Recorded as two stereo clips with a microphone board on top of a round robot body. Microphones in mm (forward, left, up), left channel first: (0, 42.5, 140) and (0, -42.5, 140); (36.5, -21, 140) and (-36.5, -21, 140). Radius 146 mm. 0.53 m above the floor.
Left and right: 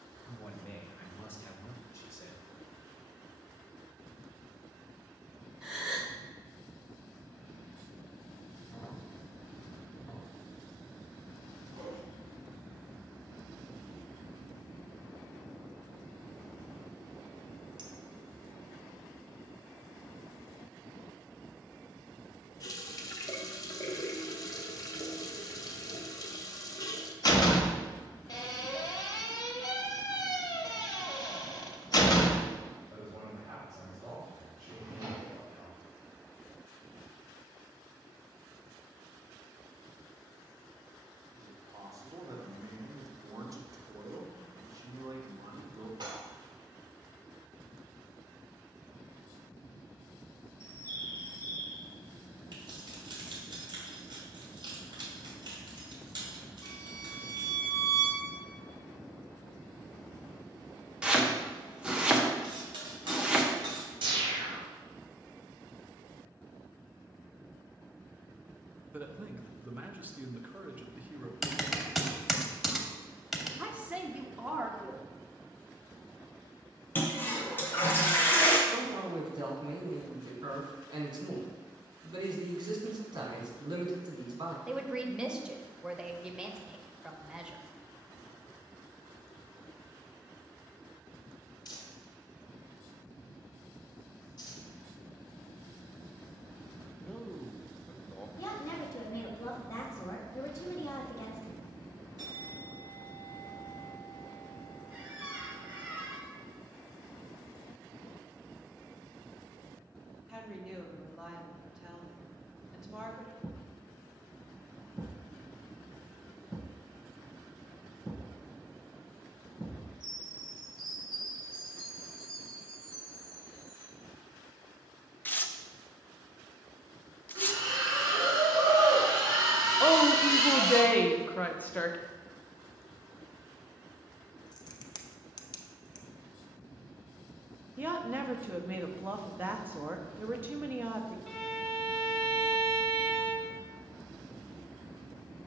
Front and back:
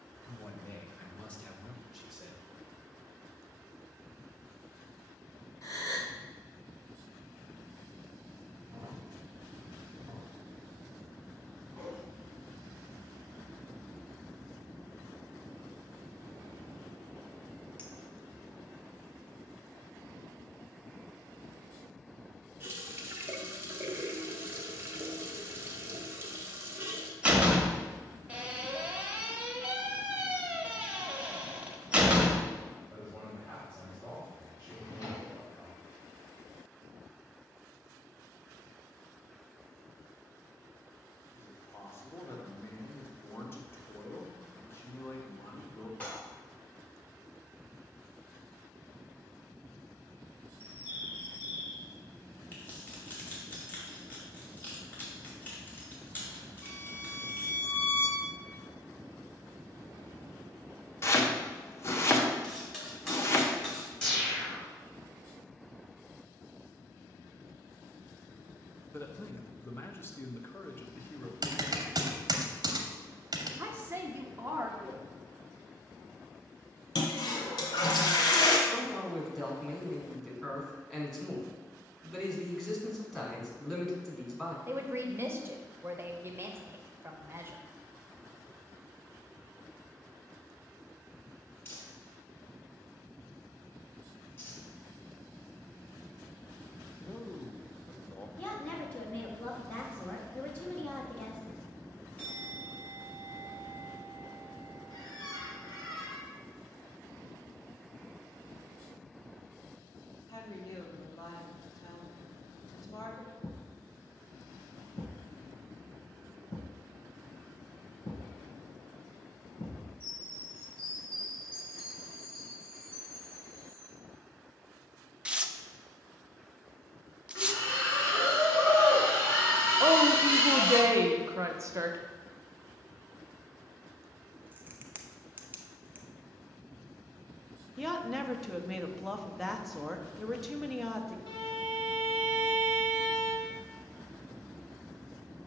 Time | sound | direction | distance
0.2 | a man speaking | 25° left | 1.4 m
5.6 | a gasp | 10° right | 1.8 m
8.7 | a crack | 140° left | 1.7 m
11.7 | a whoosh | 65° right | 3 m
17.8 | a clink | 75° right | 1.1 m
22.6 | a running tap | 125° left | 0.9 m
27.2 | a door slam | 110° left | 1.2 m
32.9 | a man speaking | 55° right | 2.5 m
34.7 | a drawer | 45° right | 3 m
41.3 | a man speaking | 50° right | 1.5 m
46.0 | dishes clattering | 70° right | 1.8 m
50.6 | a bird | 125° left | 1.4 m
52.5 | keys jangling | 65° right | 2 m
56.6 | a violin | 45° left | 1.8 m
61.0 | chopping | 15° right | 1.2 m
62.4 | cutlery clinking | 85° right | 2 m
64.0 | a whoosh | 80° right | 2.5 m
68.9 | a man speaking | 35° right | 1.0 m
71.4 | typing on a keyboard | straight behind | 1.0 m
73.6 | a woman speaking | 150° right | 0.9 m
77.0 | a toilet flushing | 25° left | 0.7 m
78.7 | a man speaking | 85° right | 2.5 m
84.7 | a woman speaking | 160° right | 1.2 m
91.7 | crumpling | 60° left | 2.0 m
97.0 | a man speaking | 20° left | 0.8 m
98.4 | a woman speaking | 55° left | 1.2 m
102.2 | a bell | 70° right | 3 m
104.9 | a squeak | 20° right | 2.5 m
110.3 | a woman speaking | 10° right | 1.7 m
113.4 | a thud | 5° right | 1.0 m
120.0 | a chime | 70° right | 3 m
125.2 | tearing paper | 125° left | 0.7 m
127.3 | a splash | 60° right | 2.0 m
129.8 | a woman speaking | 150° left | 0.9 m
134.5 | a crack | 115° left | 0.5 m
137.8 | a woman speaking | 95° right | 0.9 m
141.3 | a violin | 5° left | 1.3 m